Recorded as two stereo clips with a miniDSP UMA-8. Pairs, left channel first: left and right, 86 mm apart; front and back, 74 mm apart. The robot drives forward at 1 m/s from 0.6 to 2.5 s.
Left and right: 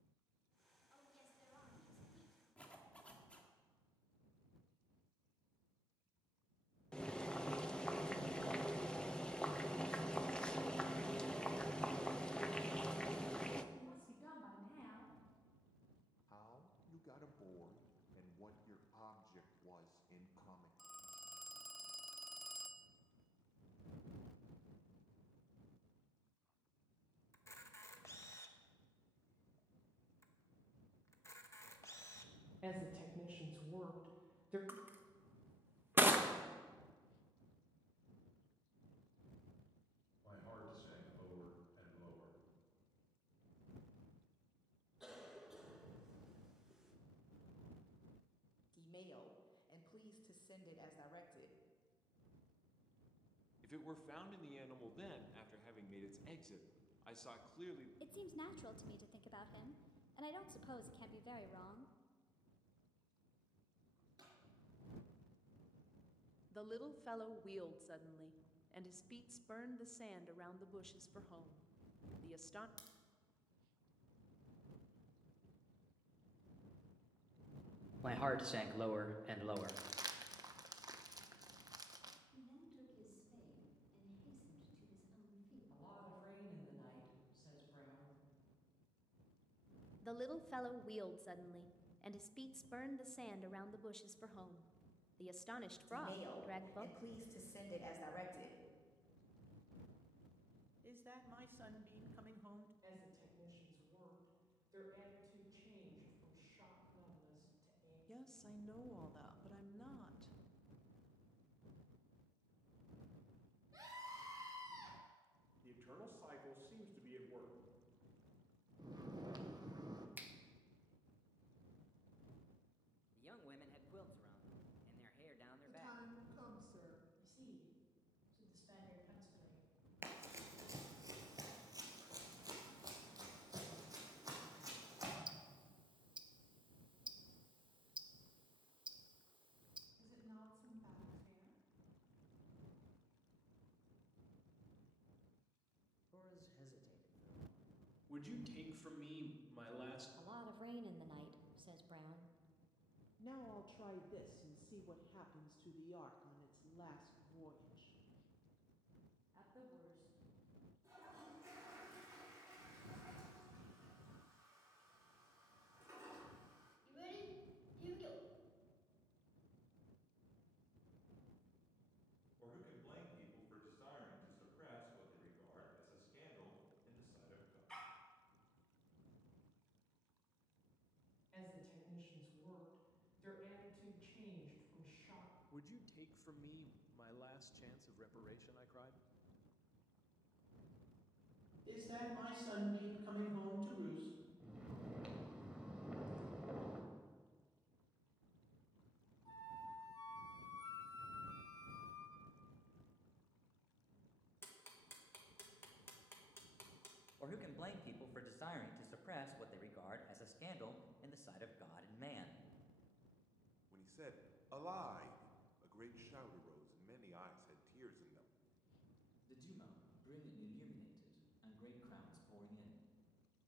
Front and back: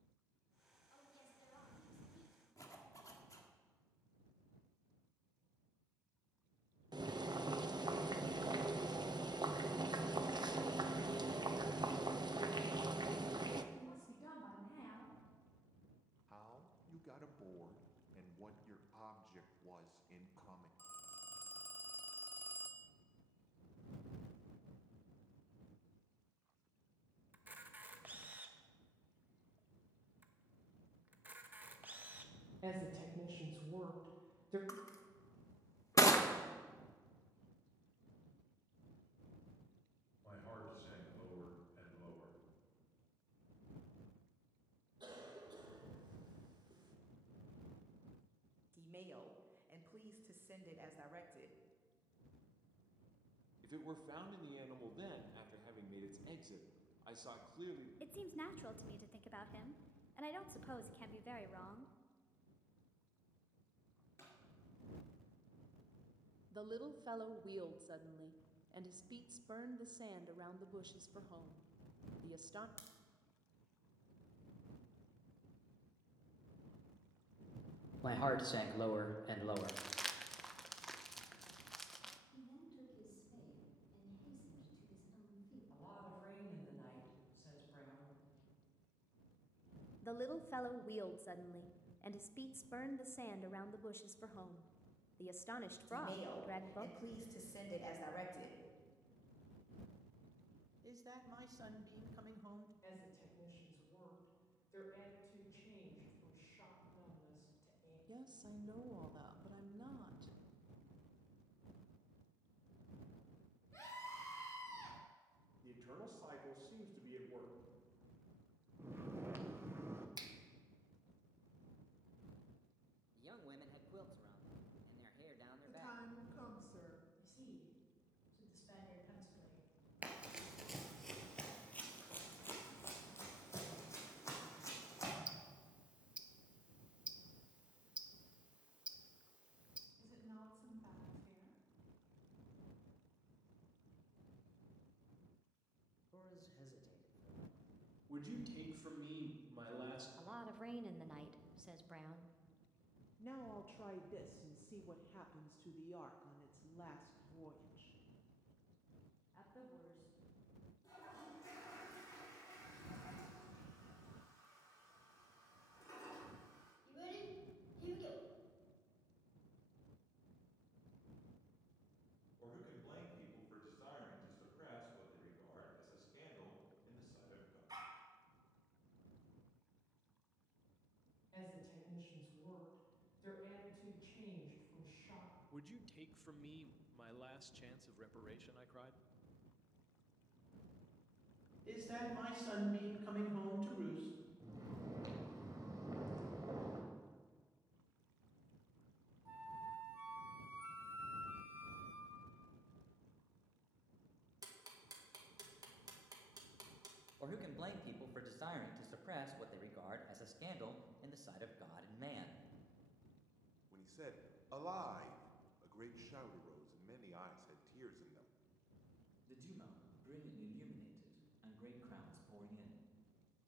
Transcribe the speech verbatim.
You got aboard and what your object was in coming. As the technicians worked, there... My heart sank lower and lower. Mail, and please to send it as directed. If it were found in the animal then, after having made its exit, I saw clearly... It seems natural to me to think about him, and I don't suppose it can be very wrong. The little fellow wheeled suddenly, and his feet spurned the sand around the bushes for home. The aston... My heart sank lower and lower. He then took his spade and hastened to his own feet. A lot of rain in the night, says Brown. The little fellow wheeled suddenly, and his feet spurned the sand around the bushes for home. The astonished frog dragged both. And please to send it as directed. Is that my sunbeam coming home? As the technicians worked, their attitude changed from shock numbness to anger. Yes, I know all that, but I'm not. The eternal cycle seems to be at work. Young women had quilts around them, and their hair down their back. The time will come, sir. I see, said the Spaniard pensively. Is it not some bad affair? Horace hesitated for a moment. Would you take from me my last... A lot of rain in the night, says Brown. Now I'll try this and see what happens to the Ark on its last voyage. At the worst. You ready? Here we go. Or who can blame people for desiring to suppress what they regard as a scandal in the sight of God? As the technicians worked, their attitude changed from shock. Would you take from me my last chance of reparation, I cried. Is that my sunbeam coming home to roost? Or who can blame people for desiring to suppress what they regard as a scandal in the sight of God and man? When he said, "Alive," a great shout arose, and many eyes had tears in them. The Duma, brilliantly illuminated, and great crowds pouring in.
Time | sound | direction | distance
0.9 | a woman speaking | 5° left | 4.5 m
2.6 | a zipper | 20° left | 1.6 m
6.9 | boiling | 170° left | 0.7 m
13.7 | a woman speaking | 25° left | 2.5 m
16.3 | a man speaking | 90° left | 0.6 m
20.8 | a phone ringing | straight ahead | 0.6 m
27.3 | a camera shutter | 125° left | 1.0 m
32.6 | a woman speaking | 165° right | 1.4 m
34.7 | crushing | 30° right | 1.1 m
40.2 | a man speaking | 45° left | 7 m
45.0 | a cough | 175° right | 1.9 m
48.7 | a woman speaking | 120° left | 1.1 m
53.6 | a man speaking | 175° left | 1.1 m
58.0 | a woman speaking | 65° left | 0.7 m
64.2 | a pop | 50° right | 5.5 m
66.5 | a woman speaking | 175° left | 0.6 m
72.8 | a crack | 50° left | 1.2 m
78.0 | a man speaking | 10° right | 1.1 m
79.6 | crumpling | 85° right | 0.8 m
82.3 | a woman speaking | 5° right | 5 m
85.7 | a woman speaking | 55° left | 6 m
90.0 | a woman speaking | 10° left | 0.5 m
95.9 | a woman speaking | 35° left | 2.5 m
100.8 | a man speaking | 155° right | 1.0 m
102.8 | a woman speaking | 45° right | 5.5 m
108.1 | a woman speaking | 175° left | 1.0 m
113.7 | a scream | 45° right | 4 m
115.6 | a man speaking | 155° right | 2.5 m
118.8 | snoring | 125° right | 0.9 m
120.2 | a finger snap | 160° right | 1.1 m
123.2 | a man speaking | 160° left | 0.9 m
125.7 | a woman speaking | 55° right | 2 m
127.2 | a woman speaking | 45° right | 5.5 m
130.0 | running footsteps | 130° right | 1.9 m
135.3 | ticking | 105° right | 0.9 m
140.0 | a woman speaking | 140° right | 3.5 m
146.1 | a man speaking | 35° left | 1.4 m
148.1 | a man speaking | straight behind | 2.5 m
150.2 | a woman speaking | 100° right | 0.9 m
153.2 | a woman speaking | 60° left | 0.7 m
159.3 | a woman speaking | 50° right | 1.8 m
160.8 | a toilet flushing | 35° right | 4.5 m
166.8 | a child speaking | 15° left | 5 m
172.4 | a man speaking | 30° left | 5 m
177.7 | a dog barking | 170° left | 3 m
181.3 | a woman speaking | 10° left | 6.5 m
185.5 | a man speaking | 85° left | 0.6 m
191.7 | a man speaking | 105° right | 5 m
194.4 | snoring | 170° right | 2.5 m
199.2 | a flute | 120° left | 3 m
204.4 | ticking | 150° left | 1.8 m
207.2 | a man speaking | 150° left | 1.1 m
213.7 | a man speaking | 145° right | 1.0 m
219.3 | a man speaking | 130° left | 2.5 m